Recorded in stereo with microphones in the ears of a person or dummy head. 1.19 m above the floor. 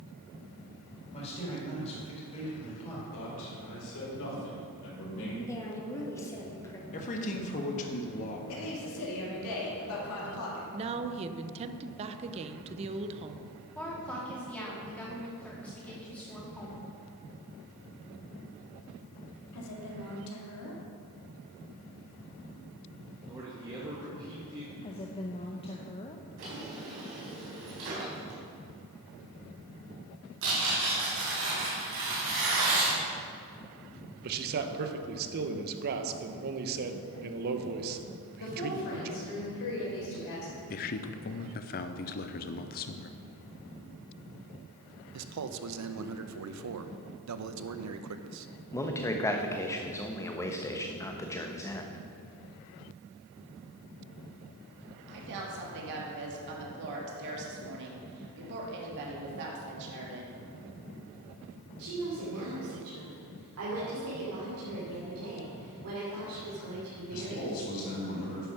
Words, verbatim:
My steering hands were getting in the plant, but I said nothing. And with me, they are really setting pretty. Everything for which we love. It leaves the city every day about five o'clock. Now he had been tempted back again to the old home. Four o'clock is the hour the government clerks begin to swarm home. Has it been wrong to her? Nor did he ever repeat the... Has it been wrong to her? But she sat perfectly still in his grasp and only said in a low voice, "Dream." If she could only have found these letters a month sooner. His pulse was then one hundred forty-four, double its ordinary quickness. Momentary gratification is only a way station, not the journey's end. I found something out of his on the floor upstairs this morning before anybody was up and shared it. She must have known such a I went to say goodbye to her the other day when I thought she was going to be married. His pulse was then one hundred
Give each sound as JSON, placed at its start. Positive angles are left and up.
{"t": 1.1, "sound": "a man speaking", "side_deg": 35, "distance_m": 3.5}
{"t": 3.1, "sound": "a man speaking", "side_deg": 70, "distance_m": 4.5}
{"t": 5.5, "sound": "a woman speaking", "side_deg": 15, "distance_m": 2.0}
{"t": 6.9, "sound": "a man speaking", "side_deg": 40, "distance_m": 1.6}
{"t": 8.5, "sound": "a woman speaking", "side_deg": 75, "distance_m": 2.5}
{"t": 10.7, "sound": "a woman speaking", "side_deg": -30, "distance_m": 0.7}
{"t": 13.8, "sound": "a woman speaking", "side_deg": 5, "distance_m": 2.5}
{"t": 19.5, "sound": "a woman speaking", "side_deg": 85, "distance_m": 2.5}
{"t": 23.2, "sound": "a man speaking", "side_deg": -20, "distance_m": 1.5}
{"t": 24.8, "sound": "a woman speaking", "side_deg": 25, "distance_m": 0.7}
{"t": 26.4, "sound": "a drawer", "side_deg": -65, "distance_m": 3.5}
{"t": 30.4, "sound": "tearing paper", "side_deg": -65, "distance_m": 3.5}
{"t": 34.2, "sound": "a man speaking", "side_deg": -50, "distance_m": 1.0}
{"t": 38.4, "sound": "a woman speaking", "side_deg": 55, "distance_m": 4.0}
{"t": 40.7, "sound": "a man speaking", "side_deg": 45, "distance_m": 0.7}
{"t": 45.1, "sound": "a man speaking", "side_deg": -85, "distance_m": 0.8}
{"t": 48.7, "sound": "a man speaking", "side_deg": 10, "distance_m": 1.0}
{"t": 55.1, "sound": "a woman speaking", "side_deg": -60, "distance_m": 2.5}
{"t": 61.8, "sound": "a woman speaking", "side_deg": -80, "distance_m": 3.0}
{"t": 67.1, "sound": "a man speaking", "side_deg": 50, "distance_m": 4.5}